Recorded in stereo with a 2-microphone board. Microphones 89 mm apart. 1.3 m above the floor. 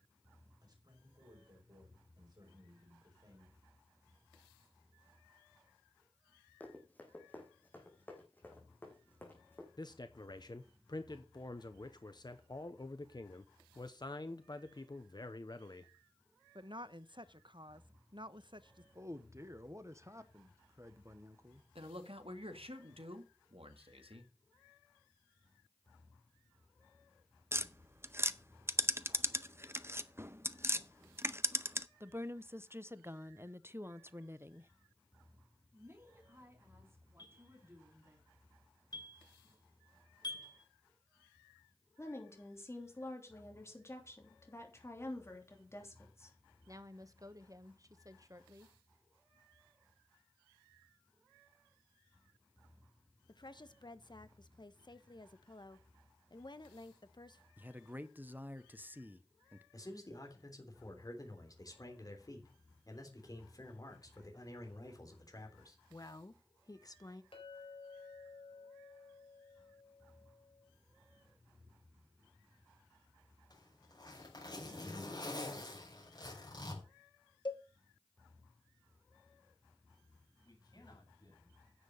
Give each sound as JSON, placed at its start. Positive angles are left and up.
{"t": 0.6, "sound": "a man speaking", "side_deg": -45, "distance_m": 5.5}
{"t": 6.6, "sound": "running footsteps", "side_deg": 20, "distance_m": 3.0}
{"t": 9.8, "sound": "a man speaking", "side_deg": 45, "distance_m": 0.8}
{"t": 16.6, "sound": "a woman speaking", "side_deg": -55, "distance_m": 0.7}
{"t": 18.9, "sound": "a man speaking", "side_deg": -30, "distance_m": 1.0}
{"t": 21.8, "sound": "a man speaking", "side_deg": -80, "distance_m": 1.8}
{"t": 27.5, "sound": "tapping", "side_deg": -25, "distance_m": 0.6}
{"t": 32.0, "sound": "a woman speaking", "side_deg": -25, "distance_m": 0.7}
{"t": 35.7, "sound": "a woman speaking", "side_deg": -25, "distance_m": 3.0}
{"t": 37.2, "sound": "a bell", "side_deg": 45, "distance_m": 7.0}
{"t": 42.0, "sound": "a woman speaking", "side_deg": 30, "distance_m": 3.0}
{"t": 46.7, "sound": "a woman speaking", "side_deg": -40, "distance_m": 1.2}
{"t": 53.3, "sound": "a woman speaking", "side_deg": 50, "distance_m": 0.9}
{"t": 57.6, "sound": "a man speaking", "side_deg": -20, "distance_m": 0.7}
{"t": 59.7, "sound": "a man speaking", "side_deg": 40, "distance_m": 3.5}
{"t": 65.9, "sound": "a woman speaking", "side_deg": 40, "distance_m": 1.0}
{"t": 67.3, "sound": "a clink", "side_deg": 75, "distance_m": 4.0}
{"t": 73.5, "sound": "a zipper", "side_deg": 45, "distance_m": 6.5}
{"t": 77.5, "sound": "a cowbell", "side_deg": 55, "distance_m": 1.5}
{"t": 80.5, "sound": "a man speaking", "side_deg": 45, "distance_m": 7.5}